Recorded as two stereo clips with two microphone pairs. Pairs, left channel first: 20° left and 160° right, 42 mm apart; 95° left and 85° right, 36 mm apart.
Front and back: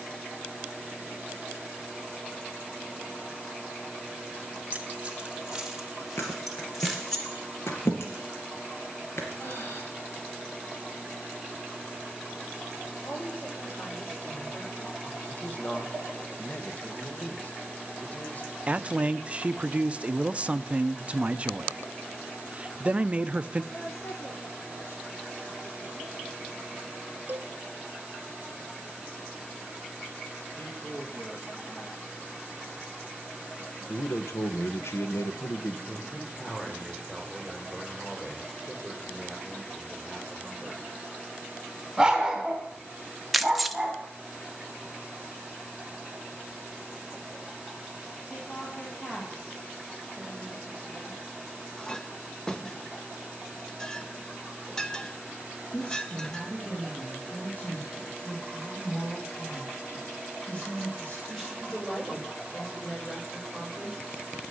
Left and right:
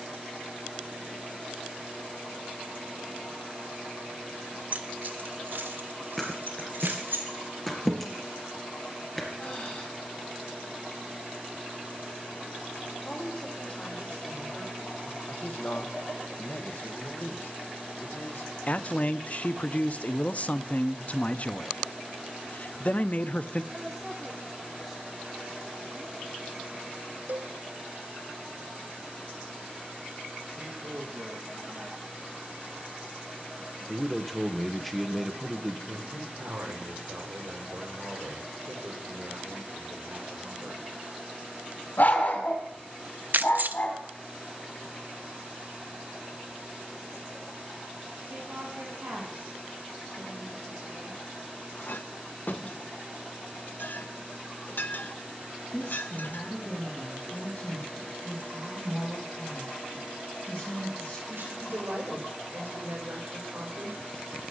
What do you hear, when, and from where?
4.7 s keys jangling: 115° right, 1.1 m; by 7.2 s 65° right, 3 m
6.2 s a thud: 15° left, 3.5 m
9.4 s breathing: 50° left, 4.5 m
13.0 s a woman speaking: 45° left, 5.5 m
15.3 s a man speaking: 70° left, 1.7 m
18.7 s a man speaking: 140° left, 0.5 m
23.7 s a woman speaking: 5° left, 3.5 m
27.3 s a cowbell: 110° right, 1.1 m
30.6 s a man speaking: 40° right, 2 m
33.9 s a man speaking: 5° left, 1.2 m
35.9 s a man speaking: 75° right, 5 m
42.0 s a dog barking: 120° left, 2.5 m
43.3 s keys jangling: 75° right, 0.7 m
48.2 s a woman speaking: 60° right, 8.5 m
51.8 s a clink: 95° left, 0.7 m
55.7 s a woman speaking: 70° left, 3 m
61.3 s a woman speaking: 60° right, 7 m